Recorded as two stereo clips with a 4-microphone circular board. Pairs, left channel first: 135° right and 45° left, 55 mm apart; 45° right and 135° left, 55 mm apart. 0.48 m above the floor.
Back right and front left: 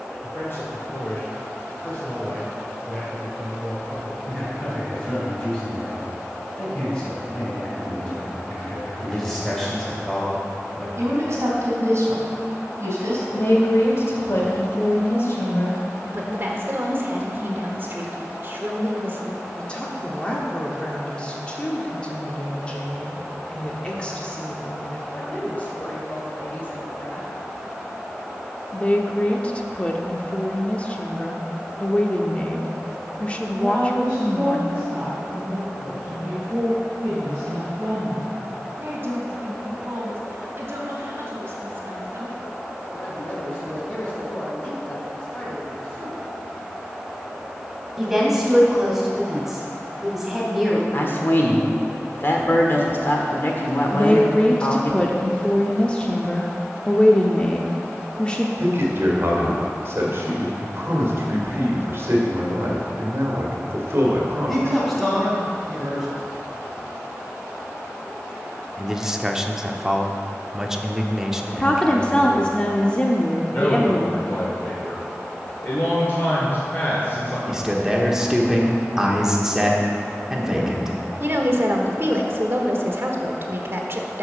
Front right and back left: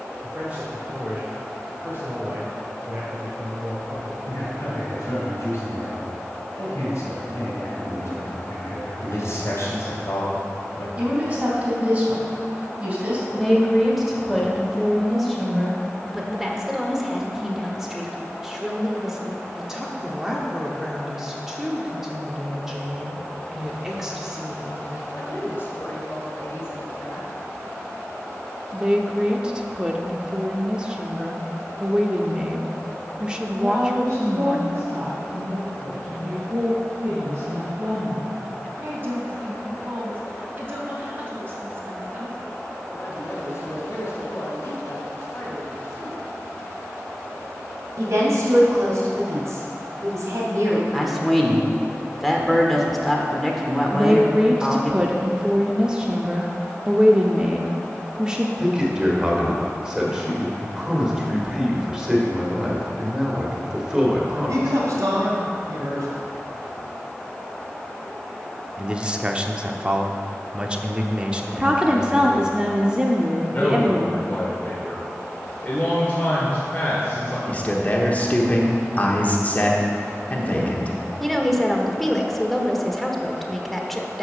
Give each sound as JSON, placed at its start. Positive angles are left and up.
{"t": 0.2, "sound": "a man speaking", "azimuth_deg": -160, "distance_m": 2.0}
{"t": 4.3, "sound": "a man speaking", "azimuth_deg": -75, "distance_m": 4.0}
{"t": 9.0, "sound": "a man speaking", "azimuth_deg": -50, "distance_m": 2.5}
{"t": 11.0, "sound": "a woman speaking", "azimuth_deg": 75, "distance_m": 4.0}
{"t": 13.3, "sound": "a woman speaking", "azimuth_deg": -135, "distance_m": 2.0}
{"t": 16.1, "sound": "a woman speaking", "azimuth_deg": 55, "distance_m": 1.6}
{"t": 19.6, "sound": "a woman speaking", "azimuth_deg": -160, "distance_m": 1.4}
{"t": 25.1, "sound": "a woman speaking", "azimuth_deg": -85, "distance_m": 2.5}
{"t": 28.7, "sound": "a woman speaking", "azimuth_deg": -170, "distance_m": 0.8}
{"t": 33.6, "sound": "a woman speaking", "azimuth_deg": 110, "distance_m": 3.0}
{"t": 38.8, "sound": "a woman speaking", "azimuth_deg": 90, "distance_m": 2.5}
{"t": 42.9, "sound": "a man speaking", "azimuth_deg": -80, "distance_m": 3.0}
{"t": 48.0, "sound": "a woman speaking", "azimuth_deg": 130, "distance_m": 2.5}
{"t": 50.9, "sound": "a man speaking", "azimuth_deg": -135, "distance_m": 1.4}
{"t": 53.9, "sound": "a woman speaking", "azimuth_deg": -170, "distance_m": 0.7}
{"t": 58.6, "sound": "a man speaking", "azimuth_deg": 60, "distance_m": 2.0}
{"t": 64.5, "sound": "a man speaking", "azimuth_deg": 135, "distance_m": 3.0}
{"t": 68.8, "sound": "a man speaking", "azimuth_deg": 105, "distance_m": 0.7}
{"t": 71.5, "sound": "a woman speaking", "azimuth_deg": -175, "distance_m": 0.7}
{"t": 73.5, "sound": "a man speaking", "azimuth_deg": -100, "distance_m": 1.9}
{"t": 77.5, "sound": "a man speaking", "azimuth_deg": -25, "distance_m": 1.2}
{"t": 81.2, "sound": "a woman speaking", "azimuth_deg": 40, "distance_m": 1.1}